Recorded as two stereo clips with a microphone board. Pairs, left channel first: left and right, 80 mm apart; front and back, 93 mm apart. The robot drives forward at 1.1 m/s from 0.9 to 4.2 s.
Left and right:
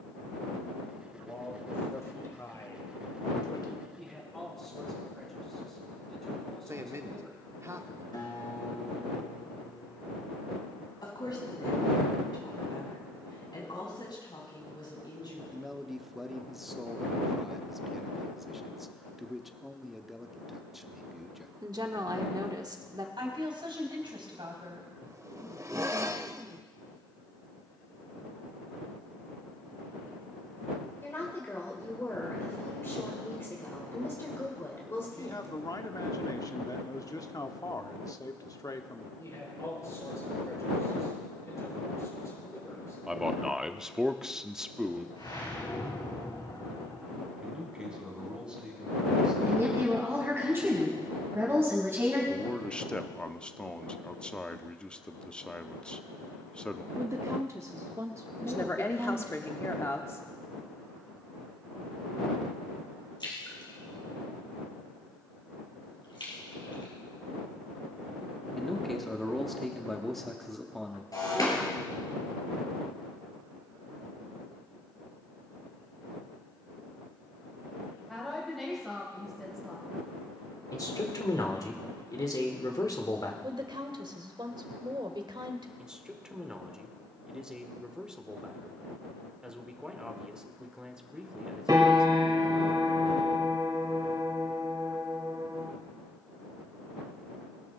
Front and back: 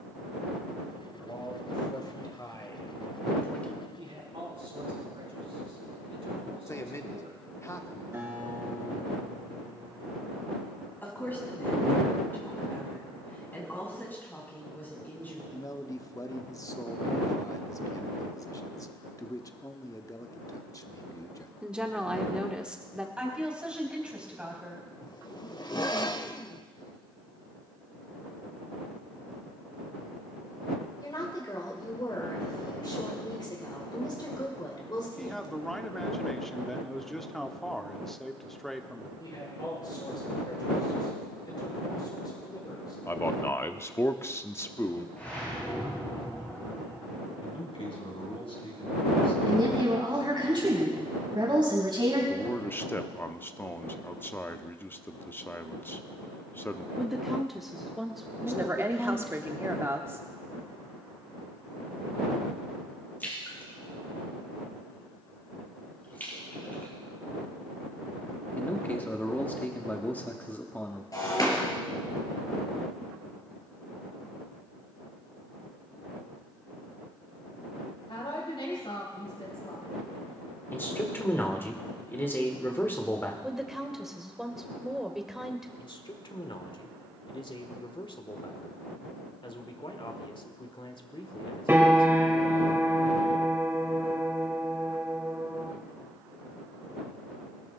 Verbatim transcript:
All what we hide. We have all sorts of prejudices. Say a minute. Half. Of course the men never talk about her, and all such talking was an injury. The melody flooding his soul amplified his piano compositions, to which only a delicate touch may be gentle. In general, I have noticed that I feel such an interest about her. You're not the girl you were a few short weeks ago, and Mister Goodwood will see. You have the right imagination that knows just how far it is safe to stray from it. We have all sorts of prejudices. It took all sorts of liberties. I bought knives, forks, and spoons. And yet they were all her countrymen, rebels and retainers. The word a step on the stones outside reduced them to silence. Suddenly, would the Countess's once There's never any housebreaking hereabouts. In no case are the roles taken by both sexes upon them. In strict terminology, it is a reversible back. Would the Countesses once more be kind to In strict terminology, it is a reversible backward, as will be quite obvious if we glance briefly at its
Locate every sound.
1.1 s a man speaking: 30° left, 4 m; by 3.9 s 80° left, 2.0 m
4.0 s a man speaking: 175° left, 5 m
6.7 s a man speaking: 50° right, 0.9 m
8.1 s a guitar: 115° left, 8.5 m
11.0 s a woman speaking: 70° left, 5 m
15.5 s a man speaking: 5° right, 0.9 m
21.6 s a woman speaking: 100° right, 1.0 m
23.2 s a woman speaking: 100° right, 3.5 m
25.0 s a zipper: 40° right, 0.7 m
31.0 s a woman speaking: 35° left, 2.5 m
35.2 s a man speaking: 85° left, 0.9 m
39.2 s a man speaking: 40° left, 8.5 m
43.1 s a man speaking: 15° right, 0.7 m
45.2 s a whoosh: 70° left, 8 m
47.4 s a man speaking: 10° right, 4 m
49.5 s a woman speaking: 145° right, 4 m
52.3 s a man speaking: 25° left, 0.7 m
57.0 s a woman speaking: 90° right, 0.9 m
58.4 s a woman speaking: 130° left, 0.9 m
63.2 s a splash: 70° left, 4.5 m
68.5 s a man speaking: 5° left, 1.1 m
71.1 s breaking glass: 50° left, 4 m
78.1 s a woman speaking: 5° left, 3.5 m
80.7 s a man speaking: 65° left, 2 m
83.4 s a woman speaking: 95° right, 1.7 m
85.8 s a man speaking: 10° right, 1.4 m
91.7 s a piano: 115° right, 2.5 m